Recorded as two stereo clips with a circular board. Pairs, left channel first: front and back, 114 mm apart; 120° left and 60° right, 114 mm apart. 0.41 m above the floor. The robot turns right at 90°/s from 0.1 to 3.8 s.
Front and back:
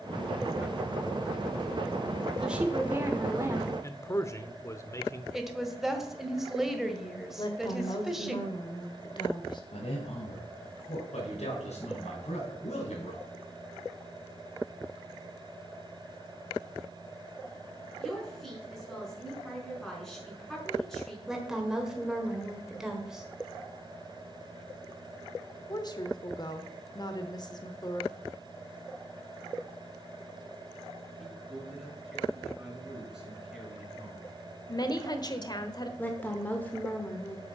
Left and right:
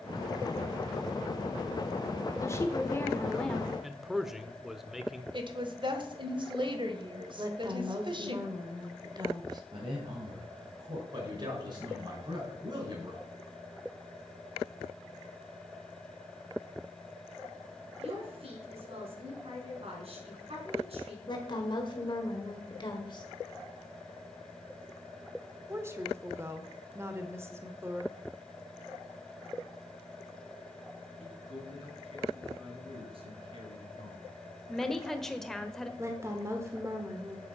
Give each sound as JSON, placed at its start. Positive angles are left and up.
{"t": 2.4, "sound": "a woman speaking", "azimuth_deg": 105, "distance_m": 1.4}
{"t": 3.8, "sound": "a man speaking", "azimuth_deg": 25, "distance_m": 0.8}
{"t": 5.3, "sound": "a woman speaking", "azimuth_deg": -95, "distance_m": 1.5}
{"t": 7.4, "sound": "a woman speaking", "azimuth_deg": -25, "distance_m": 1.9}
{"t": 9.7, "sound": "a man speaking", "azimuth_deg": -20, "distance_m": 2.0}
{"t": 11.1, "sound": "a man speaking", "azimuth_deg": -10, "distance_m": 5.5}
{"t": 18.0, "sound": "a woman speaking", "azimuth_deg": -85, "distance_m": 5.5}
{"t": 21.3, "sound": "a woman speaking", "azimuth_deg": 95, "distance_m": 1.9}
{"t": 25.7, "sound": "a woman speaking", "azimuth_deg": -10, "distance_m": 1.0}
{"t": 31.2, "sound": "a man speaking", "azimuth_deg": -95, "distance_m": 6.0}
{"t": 34.7, "sound": "a woman speaking", "azimuth_deg": 35, "distance_m": 1.3}
{"t": 36.0, "sound": "a woman speaking", "azimuth_deg": -50, "distance_m": 1.2}